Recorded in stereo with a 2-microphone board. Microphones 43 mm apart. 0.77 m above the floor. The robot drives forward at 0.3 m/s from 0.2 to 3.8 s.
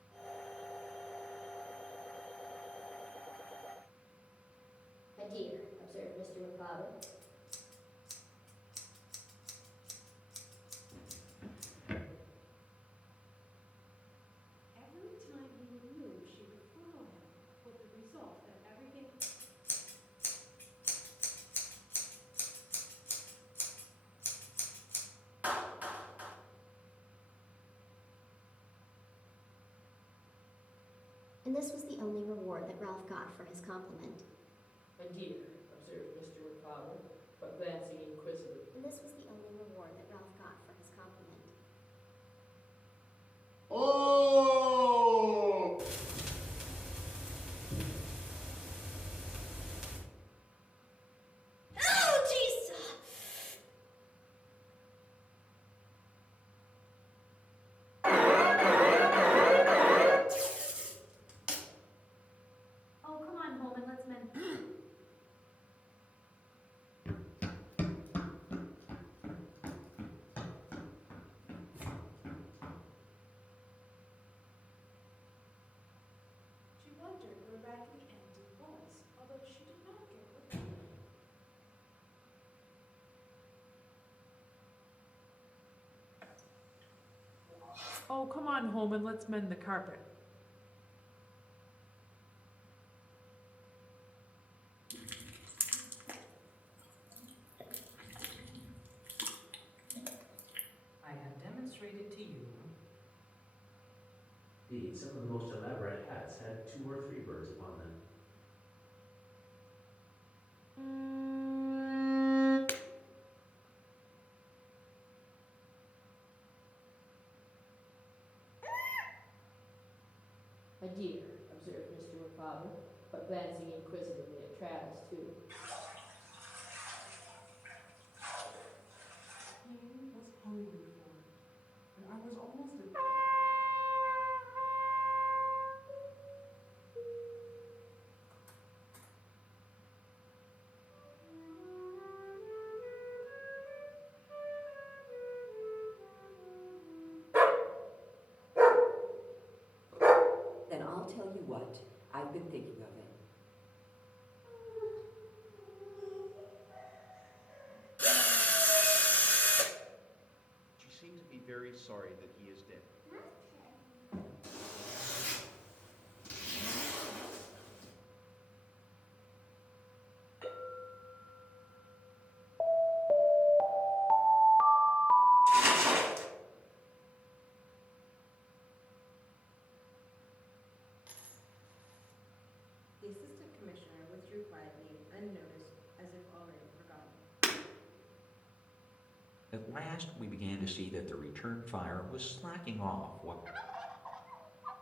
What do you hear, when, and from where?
5.2 s a woman speaking: 15° left (ahead or behind), 2.5 m
7.0 s scissors: 5° right (ahead or behind), 1.0 m
10.9 s a drawer: 20° right (ahead or behind), 0.9 m
14.8 s a woman speaking: 35° right (ahead or behind), 3 m
19.2 s scissors: 50° left (ahead or behind), 1.8 m
25.4 s a clap: 40° right (ahead or behind), 1.2 m
31.4 s a woman speaking: 25° right (ahead or behind), 0.7 m
35.0 s a woman speaking: 30° left (ahead or behind), 2.5 m
38.7 s a woman speaking: 40° left (ahead or behind), 1.1 m
43.7 s a shout: 35° right (ahead or behind), 1.5 m
45.8 s a thud: 15° right (ahead or behind), 2.5 m
51.7 s a shout: 10° left (ahead or behind), 1.4 m
58.0 s an alarm: 50° right (ahead or behind), 2 m
60.3 s tape being pulled: 20° right (ahead or behind), 1.8 m
63.0 s a woman speaking: 40° left (ahead or behind), 3 m
64.3 s a gasp: 45° right (ahead or behind), 0.8 m
67.0 s running footsteps: 25° left (ahead or behind), 0.8 m; by 72.7 s 45° left (ahead or behind), 3.5 m
71.7 s tearing paper: 40° right (ahead or behind), 1.7 m
76.8 s a woman speaking: 5° left (ahead or behind), 3 m
80.5 s an explosion: 50° left (ahead or behind), 2 m
86.2 s a running tap: 80° right, 1.2 m
88.1 s a woman speaking: centre (ahead or behind), 0.6 m
94.9 s crushing: 50° right (ahead or behind), 0.8 m
101.0 s a man speaking: 60° right (ahead or behind), 3 m
104.7 s a man speaking: 30° left (ahead or behind), 2.5 m
110.8 s a violin: 30° right (ahead or behind), 0.9 m
112.7 s breaking glass: 50° left (ahead or behind), 0.6 m
118.6 s a baby crying: 40° left (ahead or behind), 0.7 m
120.8 s a woman speaking: centre (ahead or behind), 1.1 m
125.5 s a splash: 70° right (ahead or behind), 1.6 m
129.6 s a woman speaking: 40° left (ahead or behind), 2.5 m
132.9 s a trumpet: 75° right (ahead or behind), 0.5 m
135.9 s a chime: 65° right (ahead or behind), 2.0 m
140.9 s a flute: 10° left (ahead or behind), 2.5 m
147.3 s a dog barking: 50° right (ahead or behind), 0.8 m
150.7 s a woman speaking: 50° right (ahead or behind), 1.4 m
154.4 s laughter: 15° right (ahead or behind), 1.5 m
158.0 s a drill: 40° left (ahead or behind), 1.0 m
160.8 s a man speaking: 20° right (ahead or behind), 0.6 m
163.1 s a child speaking: 70° right (ahead or behind), 1.2 m
164.4 s a zipper: 30° left (ahead or behind), 3 m
170.4 s a clink: 45° left (ahead or behind), 3 m
172.6 s an alarm: 20° right (ahead or behind), 0.5 m
175.5 s crumpling: 70° right (ahead or behind), 1.9 m
181.1 s a dropped coin: 35° right (ahead or behind), 0.9 m
183.0 s a woman speaking: 60° right (ahead or behind), 1.7 m
187.4 s breaking glass: 85° right, 1.0 m
189.5 s a man speaking: 25° left (ahead or behind), 0.9 m
193.4 s a bird: 20° right (ahead or behind), 0.8 m